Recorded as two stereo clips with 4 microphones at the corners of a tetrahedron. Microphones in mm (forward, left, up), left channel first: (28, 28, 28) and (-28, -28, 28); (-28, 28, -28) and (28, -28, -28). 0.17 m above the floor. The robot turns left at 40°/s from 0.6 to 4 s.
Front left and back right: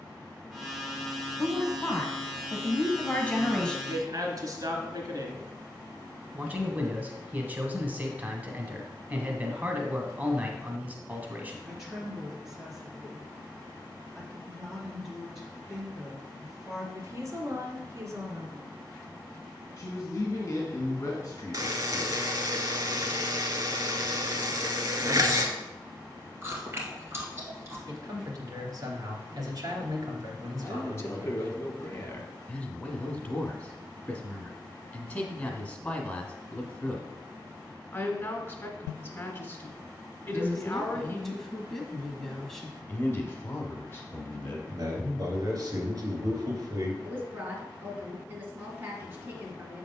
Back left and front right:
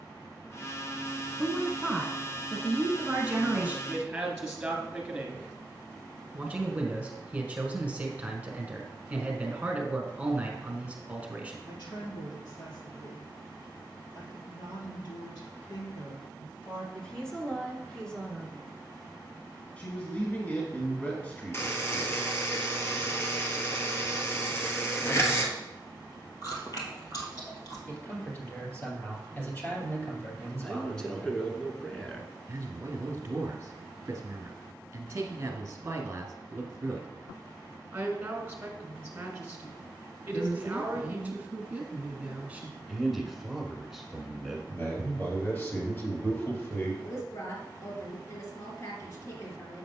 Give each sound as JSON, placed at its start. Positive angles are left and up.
{"t": 1.4, "sound": "a woman speaking", "azimuth_deg": 75, "distance_m": 1.2}
{"t": 3.9, "sound": "a woman speaking", "azimuth_deg": -120, "distance_m": 2.0}
{"t": 6.3, "sound": "a man speaking", "azimuth_deg": -95, "distance_m": 1.2}
{"t": 11.7, "sound": "a woman speaking", "azimuth_deg": 135, "distance_m": 3.5}
{"t": 16.9, "sound": "a woman speaking", "azimuth_deg": -150, "distance_m": 1.8}
{"t": 19.8, "sound": "a man speaking", "azimuth_deg": 75, "distance_m": 1.5}
{"t": 21.5, "sound": "a buzzer", "azimuth_deg": -170, "distance_m": 1.1}
{"t": 26.4, "sound": "chewing", "azimuth_deg": 170, "distance_m": 2.0}
{"t": 27.9, "sound": "a man speaking", "azimuth_deg": -160, "distance_m": 2.5}
{"t": 30.6, "sound": "a man speaking", "azimuth_deg": 60, "distance_m": 1.2}
{"t": 32.5, "sound": "a man speaking", "azimuth_deg": -10, "distance_m": 1.2}
{"t": 37.9, "sound": "a woman speaking", "azimuth_deg": 10, "distance_m": 1.4}
{"t": 40.3, "sound": "a woman speaking", "azimuth_deg": -35, "distance_m": 1.4}
{"t": 42.9, "sound": "a man speaking", "azimuth_deg": 40, "distance_m": 1.4}
{"t": 44.7, "sound": "a man speaking", "azimuth_deg": -165, "distance_m": 2.5}
{"t": 47.0, "sound": "a woman speaking", "azimuth_deg": 165, "distance_m": 2.5}